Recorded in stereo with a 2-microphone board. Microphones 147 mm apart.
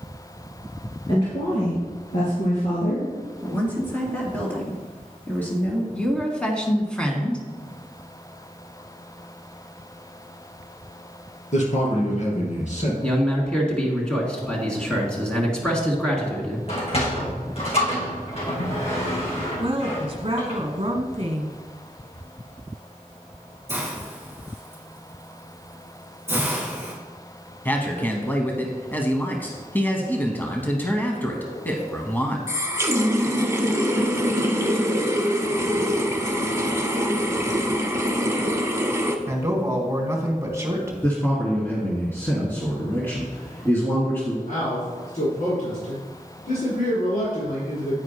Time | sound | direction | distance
1.1 | a woman speaking | 35° left (ahead or behind) | 2.5 m
3.4 | a woman speaking | 15° left (ahead or behind) | 3 m
5.9 | a woman speaking | 5° left (ahead or behind) | 1.6 m
11.5 | a man speaking | 55° left (ahead or behind) | 3 m
13.0 | a man speaking | 5° left (ahead or behind) | 2 m
16.7 | a sliding door | 40° left (ahead or behind) | 3 m
19.6 | a woman speaking | 40° right (ahead or behind) | 1.3 m
23.7 | a hiss | 15° right (ahead or behind) | 3.5 m
27.6 | a man speaking | 15° left (ahead or behind) | 1.0 m
32.5 | a running tap | 20° right (ahead or behind) | 0.8 m
39.3 | a man speaking | 20° right (ahead or behind) | 1.5 m
41.0 | a man speaking | 15° left (ahead or behind) | 1.6 m
44.5 | a man speaking | 70° left (ahead or behind) | 4 m